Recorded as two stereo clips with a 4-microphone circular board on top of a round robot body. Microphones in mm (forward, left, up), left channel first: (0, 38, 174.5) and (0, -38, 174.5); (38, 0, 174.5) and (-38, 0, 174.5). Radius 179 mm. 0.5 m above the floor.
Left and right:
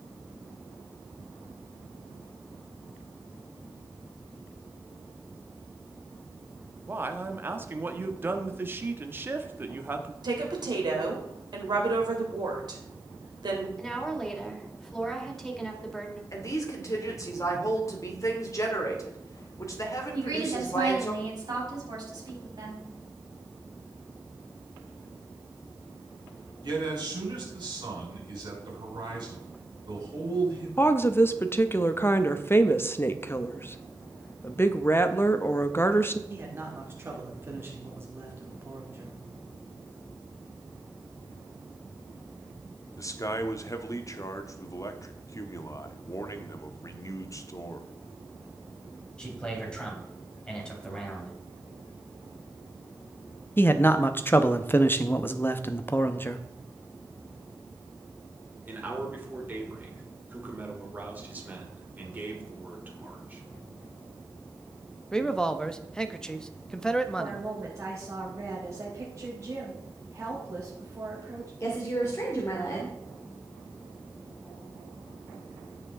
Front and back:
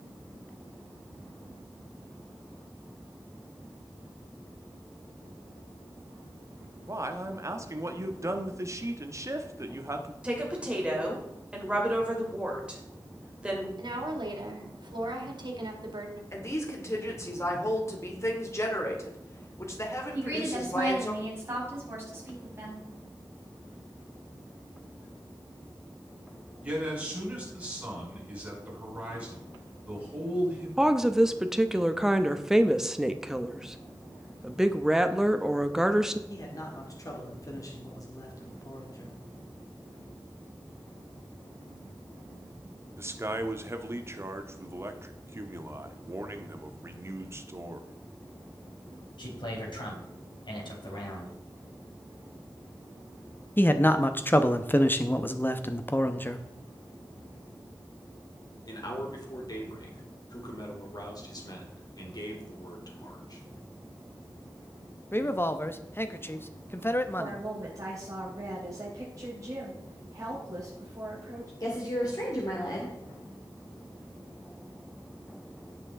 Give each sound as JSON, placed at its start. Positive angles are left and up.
{"t": 6.9, "sound": "a man speaking", "azimuth_deg": -145, "distance_m": 1.4}
{"t": 10.2, "sound": "a woman speaking", "azimuth_deg": -105, "distance_m": 3.0}
{"t": 13.8, "sound": "a woman speaking", "azimuth_deg": 180, "distance_m": 2.5}
{"t": 16.3, "sound": "a woman speaking", "azimuth_deg": 50, "distance_m": 2.5}
{"t": 20.1, "sound": "a woman speaking", "azimuth_deg": -120, "distance_m": 4.5}
{"t": 26.6, "sound": "a man speaking", "azimuth_deg": -110, "distance_m": 5.5}
{"t": 30.8, "sound": "a woman speaking", "azimuth_deg": 100, "distance_m": 1.0}
{"t": 36.3, "sound": "a man speaking", "azimuth_deg": -35, "distance_m": 2.5}
{"t": 43.0, "sound": "a man speaking", "azimuth_deg": 130, "distance_m": 1.4}
{"t": 49.2, "sound": "a man speaking", "azimuth_deg": 10, "distance_m": 3.5}
{"t": 53.6, "sound": "a man speaking", "azimuth_deg": 50, "distance_m": 0.9}
{"t": 58.6, "sound": "a man speaking", "azimuth_deg": -25, "distance_m": 3.0}
{"t": 65.1, "sound": "a man speaking", "azimuth_deg": 20, "distance_m": 1.0}
{"t": 67.2, "sound": "a woman speaking", "azimuth_deg": -135, "distance_m": 4.0}
{"t": 71.6, "sound": "a woman speaking", "azimuth_deg": 35, "distance_m": 2.5}